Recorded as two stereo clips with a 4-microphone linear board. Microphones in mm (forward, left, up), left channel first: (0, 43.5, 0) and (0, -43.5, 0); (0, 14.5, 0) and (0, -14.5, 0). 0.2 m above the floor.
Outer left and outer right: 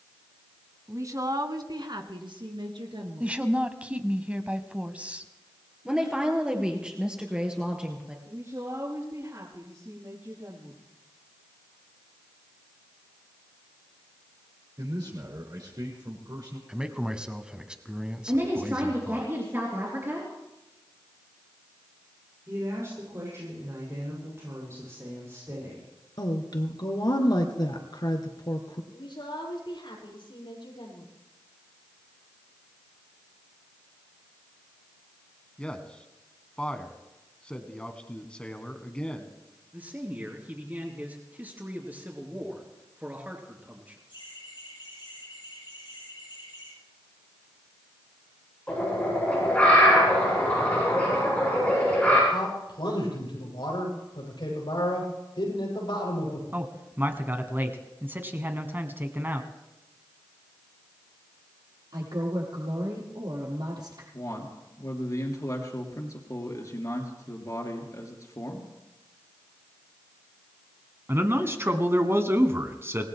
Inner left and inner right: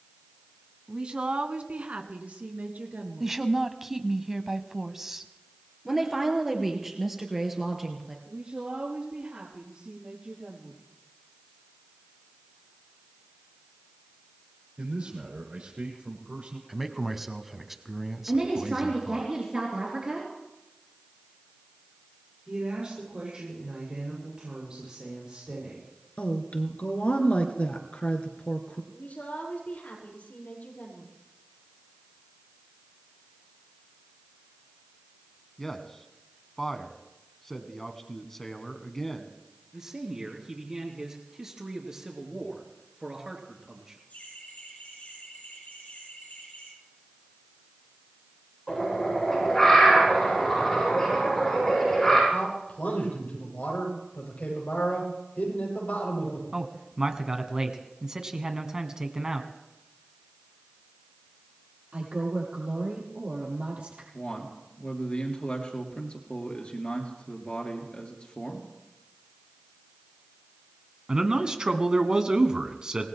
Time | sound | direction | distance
0.9 | a woman speaking | 35° right (ahead or behind) | 1.2 m
3.2 | a woman speaking | 15° right (ahead or behind) | 1.0 m
5.8 | a woman speaking | 10° right (ahead or behind) | 3 m
8.3 | a woman speaking | 35° right (ahead or behind) | 5.5 m
14.8 | a man speaking | 50° right (ahead or behind) | 7 m
16.7 | a man speaking | 10° right (ahead or behind) | 1.1 m
18.3 | a woman speaking | 30° right (ahead or behind) | 3.5 m
22.5 | a woman speaking | 35° right (ahead or behind) | 7 m
26.2 | a woman speaking | 55° left (ahead or behind) | 2.5 m
28.9 | a woman speaking | 65° left (ahead or behind) | 6 m
35.6 | a man speaking | 10° left (ahead or behind) | 1.7 m
39.7 | a man speaking | 20° right (ahead or behind) | 3.5 m
44.1 | laughter | 70° left (ahead or behind) | 5.5 m
48.7 | a bird | 15° left (ahead or behind) | 9 m
52.3 | a man speaking | 60° left (ahead or behind) | 7.5 m
56.5 | a man speaking | 25° right (ahead or behind) | 1.5 m
61.9 | a woman speaking | 55° right (ahead or behind) | 6.5 m
64.1 | a man speaking | 40° left (ahead or behind) | 3 m
71.1 | a man speaking | 30° right (ahead or behind) | 1.5 m